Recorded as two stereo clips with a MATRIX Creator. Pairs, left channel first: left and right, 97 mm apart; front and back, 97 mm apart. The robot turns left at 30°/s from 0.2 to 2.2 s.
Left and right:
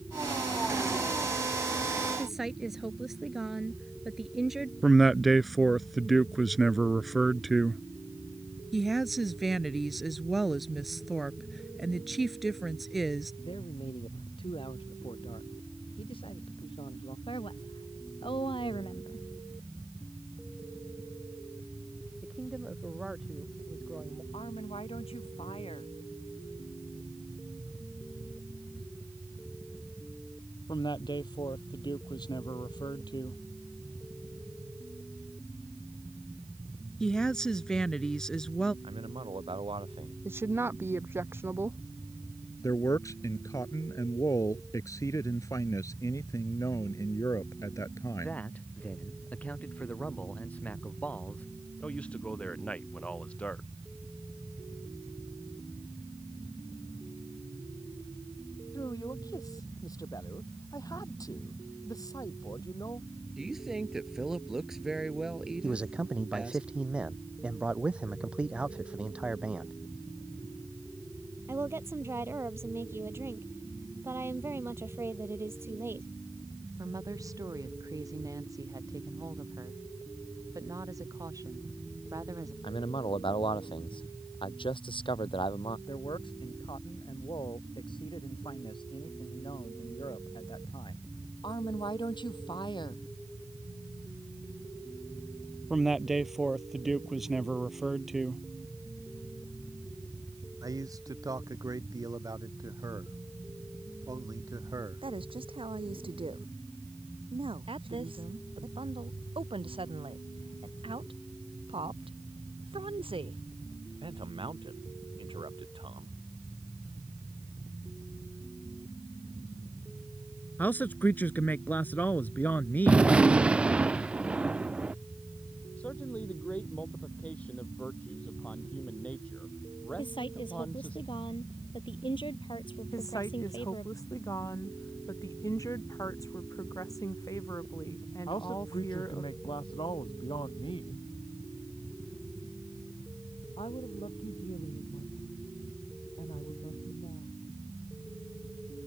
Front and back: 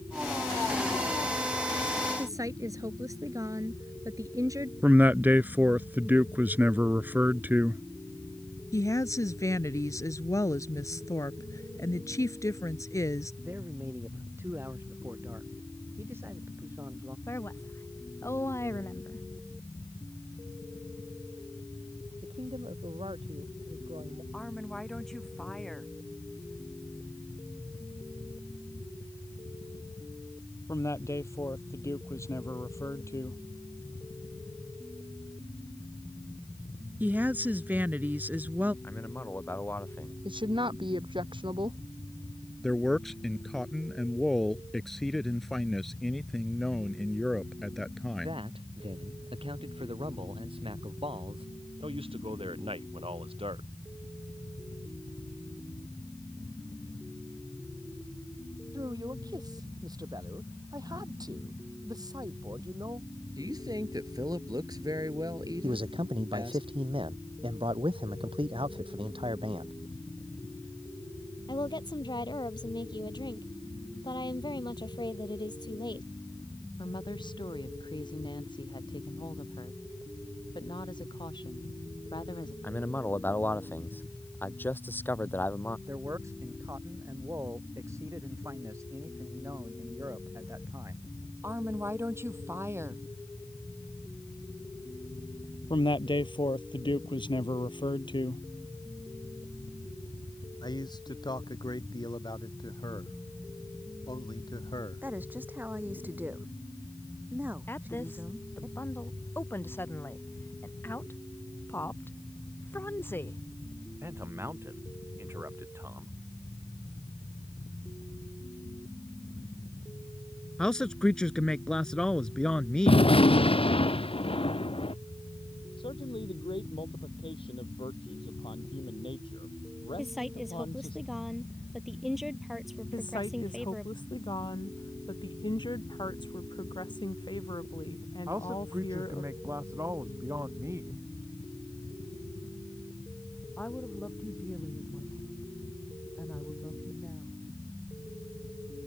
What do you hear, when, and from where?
2.2 s a woman speaking: 175° right
4.8 s a man speaking: straight behind
8.7 s a woman speaking: straight ahead
13.4 s a man speaking: 115° left
17.3 s a woman speaking: 60° left
22.2 s a woman speaking: 175° right
24.3 s a woman speaking: 85° left
30.7 s a man speaking: 55° left
37.0 s a woman speaking: 160° left
38.8 s a man speaking: 70° right
40.2 s a woman speaking: 155° right
42.6 s a man speaking: 85° left
48.2 s a man speaking: 165° left
51.8 s a man speaking: 170° left
58.7 s a man speaking: 140° left
63.4 s a woman speaking: 175° right
65.6 s a man speaking: 170° right
71.5 s a woman speaking: 30° right
76.8 s a woman speaking: 35° right
82.6 s a man speaking: 70° left
85.9 s a man speaking: 120° left
91.4 s a woman speaking: 120° left
95.7 s a man speaking: 5° right
100.6 s a man speaking: 40° right
105.0 s a woman speaking: 110° right
107.7 s a woman speaking: 65° right
114.0 s a man speaking: 120° right
120.6 s a man speaking: 70° left
122.9 s a gunshot: 10° right
125.8 s a man speaking: 15° left
130.0 s a woman speaking: 95° left
132.9 s a woman speaking: 35° left
138.3 s a man speaking: 120° left
143.6 s a woman speaking: 75° left